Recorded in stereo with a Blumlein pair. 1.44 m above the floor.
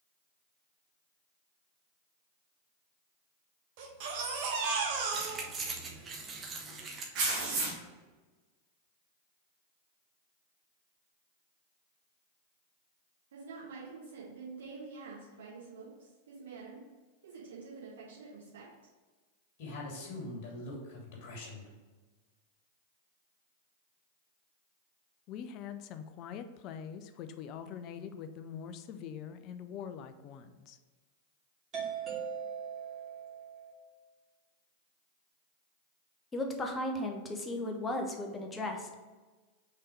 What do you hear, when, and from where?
3.8 s a baby crying: 45° right, 1.1 m
5.1 s keys jangling: 20° right, 1.0 m
7.2 s tearing paper: 40° right, 1.7 m
13.3 s a woman speaking: 60° right, 1.6 m
19.6 s a man speaking: 45° left, 2.5 m
25.3 s a woman speaking: 40° left, 0.5 m
31.7 s a doorbell: 30° right, 2.5 m
36.3 s a woman speaking: 15° left, 1.0 m